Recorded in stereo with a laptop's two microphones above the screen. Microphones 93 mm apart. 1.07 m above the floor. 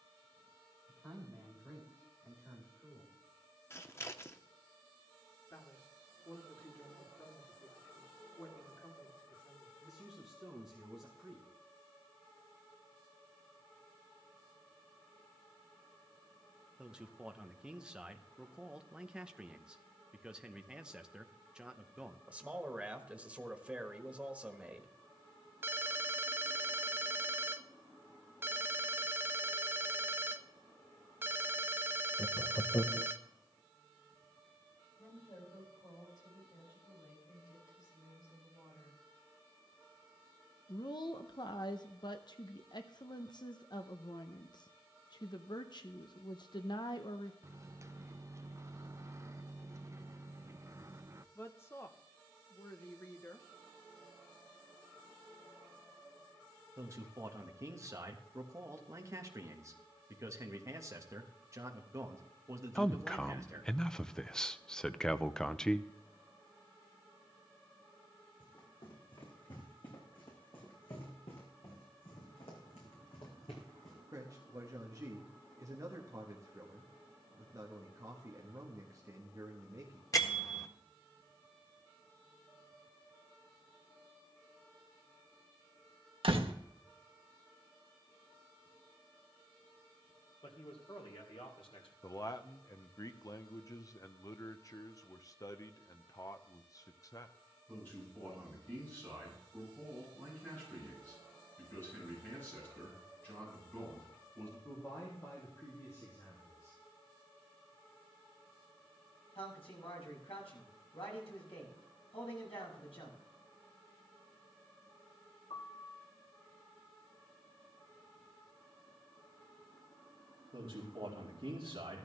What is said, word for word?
The kind man drinks and turns cruel. Battles, one of the two generally thrown into the action, went in company to defend them. This use of stones here was a freak. Those who fought on the king's side were called Lancastrians, because Henry's ancestor, John of Gaunt. A smaller raft, as a sort of ferry, was also made. Then Ferko crawled to the edge of the lake and dipped his limbs in the water. Rule applies but to the excellences of avoidance, to the virtues which deny or refuse. But soft, worthy reader. Those who fought on the king's side were called Lancastrians, because Henry's ancestor, John of Gaunt, was the Duke come, of Lancaster. Come, enough of this, said Cavalcanti. French Voyager is another potted thriller, with not only coffee and rum mixed in during the making. But he was early at the office next. The Latin and Greek languages and literatures were studied and taught with success. Those who fought on the king's side were called Lancastrians, because Henry's ancestor, John of Gaunt, was to abide by the previous examples. Tom could see Marjorie crouching, riding to his gate, holding him down for the jump. Those who fought on the king's side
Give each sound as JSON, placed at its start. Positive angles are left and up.
{"t": 0.9, "sound": "a man speaking", "side_deg": 10, "distance_m": 5.0}
{"t": 3.7, "sound": "scissors", "side_deg": 30, "distance_m": 0.8}
{"t": 5.5, "sound": "a man speaking", "side_deg": 45, "distance_m": 2.5}
{"t": 9.8, "sound": "a man speaking", "side_deg": -5, "distance_m": 1.4}
{"t": 16.8, "sound": "a man speaking", "side_deg": -10, "distance_m": 0.7}
{"t": 22.3, "sound": "a man speaking", "side_deg": -15, "distance_m": 1.4}
{"t": 25.6, "sound": "a ringtone", "side_deg": -25, "distance_m": 0.8}
{"t": 32.2, "sound": "laughter", "side_deg": 40, "distance_m": 0.6}
{"t": 35.0, "sound": "a woman speaking", "side_deg": 50, "distance_m": 6.0}
{"t": 40.7, "sound": "a woman speaking", "side_deg": 50, "distance_m": 0.7}
{"t": 47.4, "sound": "a microwave", "side_deg": -35, "distance_m": 0.5}
{"t": 51.4, "sound": "a woman speaking", "side_deg": 25, "distance_m": 0.9}
{"t": 56.8, "sound": "a man speaking", "side_deg": -30, "distance_m": 1.3}
{"t": 62.8, "sound": "a man speaking", "side_deg": 5, "distance_m": 0.6}
{"t": 68.4, "sound": "running footsteps", "side_deg": 55, "distance_m": 4.5}
{"t": 74.1, "sound": "a man speaking", "side_deg": -35, "distance_m": 1.2}
{"t": 80.1, "sound": "a bell", "side_deg": 40, "distance_m": 1.5}
{"t": 86.2, "sound": "a door slam", "side_deg": -80, "distance_m": 1.1}
{"t": 90.4, "sound": "a man speaking", "side_deg": 70, "distance_m": 3.0}
{"t": 92.0, "sound": "a man speaking", "side_deg": 40, "distance_m": 0.8}
{"t": 97.7, "sound": "a man speaking", "side_deg": 20, "distance_m": 9.0}
{"t": 104.7, "sound": "a man speaking", "side_deg": 35, "distance_m": 2.5}
{"t": 109.3, "sound": "a man speaking", "side_deg": 85, "distance_m": 6.0}
{"t": 115.5, "sound": "a piano", "side_deg": 70, "distance_m": 1.0}
{"t": 120.5, "sound": "a man speaking", "side_deg": -60, "distance_m": 2.5}